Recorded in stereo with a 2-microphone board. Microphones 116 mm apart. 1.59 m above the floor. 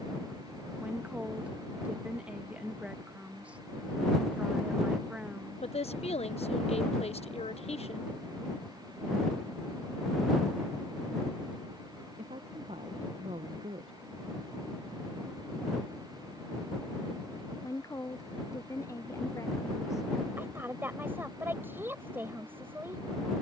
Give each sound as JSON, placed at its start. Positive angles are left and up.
{"t": 0.8, "sound": "a woman speaking", "side_deg": -10}
{"t": 5.6, "sound": "a woman speaking", "side_deg": 70}
{"t": 12.2, "sound": "a woman speaking", "side_deg": -75}
{"t": 17.6, "sound": "a woman speaking", "side_deg": 30}
{"t": 20.4, "sound": "a woman speaking", "side_deg": -20}